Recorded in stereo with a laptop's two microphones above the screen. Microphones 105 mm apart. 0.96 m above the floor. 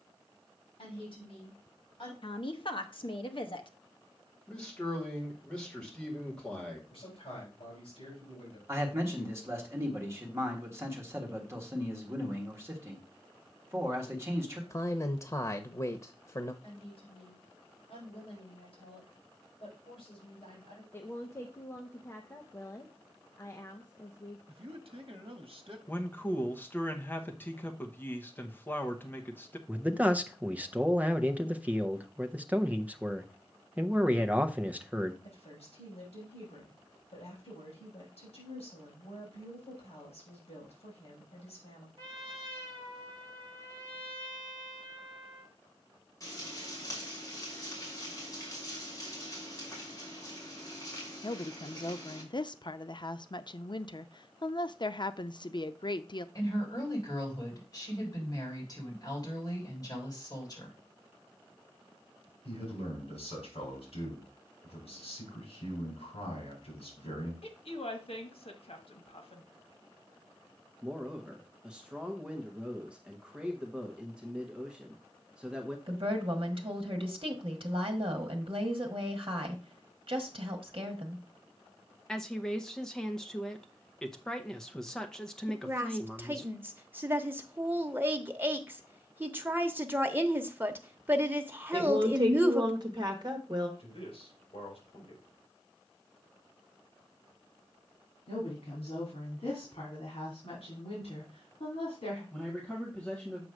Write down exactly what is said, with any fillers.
And he to me, a Tommy Fox made a visit. Miss Sterling, Mister Stephen Clyde. For some time, Bobby stared at the window. I have mentioned this lest anybody should mind what Sancho said about Dulcinea's winnowing or sifting. For, as they changed her time and tide, wait for no... And he to me, unwillingly I tell it, but forces me back out. It won't take you long to pack up, will it? I asked as we... If you had taken another step... When cool, stir in half a teacup of yeast and flour to make it stiff. With the dusk, we stole out into the field where the stone heaps were, and where we had oftenest heard. At first he lived in Hebron, but afterward he went to Jerusalem, where a beautiful palace was built for him and his family. Nobody comes over in this part of the house much in winter, unless there happens to be a great deal. In her early girlhood, she had been married to an elderly and jealous soldier. He had learned, as such fellows do, that there was a secret hue and cry after this very... Hit you, I think, said Captain Puffin. Moreover, a strong wind arose and carried the boat into mid-ocean, so that when... The bird woman told her distinctly to lie low and blaze away high, just to help scare them. As he raised his hands to it, its brightness was such as to make a flame on his... The grasp tightens, so that his whole leg aches. He tries to draw in his foot, but it is held immovable. It won't take you long to pack up, Will. To this, Quarles pointed. Nobody comes over in this part of the house much in winter, unless they're... When I recovered possession of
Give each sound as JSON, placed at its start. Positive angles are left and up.
{"t": 0.8, "sound": "a woman speaking", "side_deg": 60, "distance_m": 6.0}
{"t": 2.2, "sound": "a woman speaking", "side_deg": 55, "distance_m": 0.9}
{"t": 4.5, "sound": "a man speaking", "side_deg": 10, "distance_m": 2.0}
{"t": 6.9, "sound": "a man speaking", "side_deg": 65, "distance_m": 6.0}
{"t": 8.7, "sound": "a man speaking", "side_deg": -25, "distance_m": 1.6}
{"t": 14.7, "sound": "a man speaking", "side_deg": 35, "distance_m": 0.7}
{"t": 16.6, "sound": "a woman speaking", "side_deg": 65, "distance_m": 6.0}
{"t": 20.9, "sound": "a woman speaking", "side_deg": 30, "distance_m": 0.6}
{"t": 24.5, "sound": "a man speaking", "side_deg": -60, "distance_m": 1.3}
{"t": 25.9, "sound": "a man speaking", "side_deg": 20, "distance_m": 0.8}
{"t": 29.7, "sound": "a man speaking", "side_deg": -15, "distance_m": 0.6}
{"t": 35.2, "sound": "a woman speaking", "side_deg": 80, "distance_m": 6.0}
{"t": 42.0, "sound": "a trumpet", "side_deg": -40, "distance_m": 1.6}
{"t": 46.2, "sound": "frying", "side_deg": 35, "distance_m": 3.0}
{"t": 51.2, "sound": "a woman speaking", "side_deg": 45, "distance_m": 0.6}
{"t": 56.4, "sound": "a woman speaking", "side_deg": 40, "distance_m": 3.0}
{"t": 62.5, "sound": "a man speaking", "side_deg": 75, "distance_m": 4.5}
{"t": 67.4, "sound": "a woman speaking", "side_deg": 70, "distance_m": 1.6}
{"t": 70.8, "sound": "a man speaking", "side_deg": -10, "distance_m": 0.9}
{"t": 75.9, "sound": "a woman speaking", "side_deg": -55, "distance_m": 1.3}
{"t": 82.1, "sound": "a woman speaking", "side_deg": 5, "distance_m": 0.7}
{"t": 85.5, "sound": "a woman speaking", "side_deg": -20, "distance_m": 0.9}
{"t": 91.7, "sound": "a woman speaking", "side_deg": -40, "distance_m": 1.3}
{"t": 93.8, "sound": "a man speaking", "side_deg": 65, "distance_m": 4.5}
{"t": 98.3, "sound": "a woman speaking", "side_deg": 75, "distance_m": 3.0}
{"t": 102.3, "sound": "a man speaking", "side_deg": 15, "distance_m": 1.4}